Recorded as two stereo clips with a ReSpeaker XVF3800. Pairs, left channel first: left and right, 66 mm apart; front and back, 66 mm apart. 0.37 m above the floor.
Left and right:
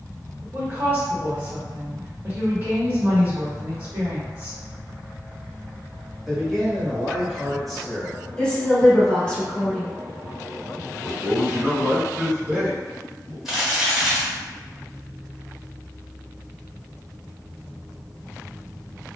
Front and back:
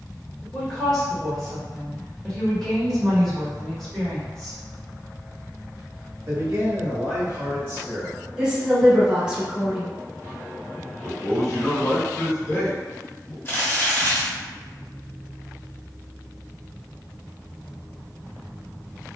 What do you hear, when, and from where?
0.4 s a woman speaking: 75° right, 1.4 m
6.3 s a man speaking: straight behind, 1.0 m
8.4 s a woman speaking: 130° left, 0.8 m
11.0 s a man speaking: 35° right, 1.3 m
13.4 s crumpling: 10° right, 1.2 m